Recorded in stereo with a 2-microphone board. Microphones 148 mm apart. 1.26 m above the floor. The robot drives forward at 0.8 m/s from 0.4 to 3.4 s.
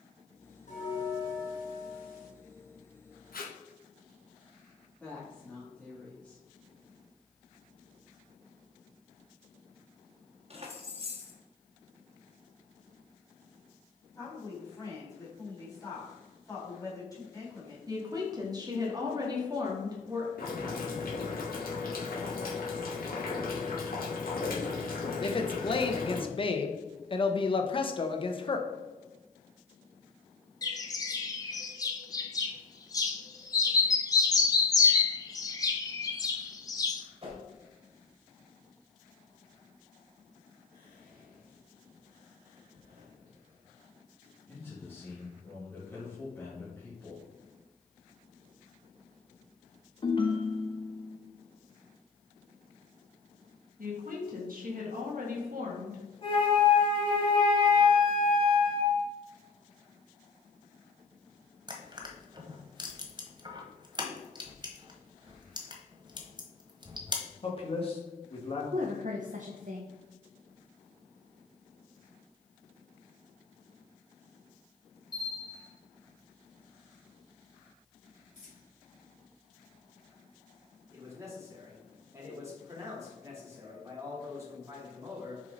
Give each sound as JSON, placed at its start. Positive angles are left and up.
{"t": 0.7, "sound": "a bell", "side_deg": 60, "distance_m": 3.0}
{"t": 3.3, "sound": "tape being pulled", "side_deg": 80, "distance_m": 1.2}
{"t": 5.0, "sound": "a woman speaking", "side_deg": 5, "distance_m": 2.5}
{"t": 10.5, "sound": "keys jangling", "side_deg": -45, "distance_m": 1.2}
{"t": 14.2, "sound": "a woman speaking", "side_deg": 25, "distance_m": 3.5}
{"t": 17.9, "sound": "a woman speaking", "side_deg": -25, "distance_m": 2.0}
{"t": 20.4, "sound": "boiling", "side_deg": 80, "distance_m": 2.5}
{"t": 25.2, "sound": "a woman speaking", "side_deg": 35, "distance_m": 0.8}
{"t": 30.6, "sound": "a bird", "side_deg": 25, "distance_m": 0.9}
{"t": 37.2, "sound": "a whoosh", "side_deg": -40, "distance_m": 2.5}
{"t": 40.7, "sound": "whispering", "side_deg": -60, "distance_m": 1.5}
{"t": 44.5, "sound": "a man speaking", "side_deg": 15, "distance_m": 2.5}
{"t": 50.0, "sound": "a ringtone", "side_deg": 35, "distance_m": 0.9}
{"t": 53.8, "sound": "a woman speaking", "side_deg": -70, "distance_m": 1.9}
{"t": 56.2, "sound": "a flute", "side_deg": 40, "distance_m": 3.5}
{"t": 61.7, "sound": "crushing", "side_deg": -30, "distance_m": 1.2}
{"t": 67.4, "sound": "a man speaking", "side_deg": 40, "distance_m": 1.8}
{"t": 68.7, "sound": "a woman speaking", "side_deg": -60, "distance_m": 0.7}
{"t": 75.1, "sound": "a bell", "side_deg": 85, "distance_m": 3.0}
{"t": 78.3, "sound": "a dropped coin", "side_deg": 60, "distance_m": 3.0}
{"t": 80.9, "sound": "a man speaking", "side_deg": -20, "distance_m": 3.0}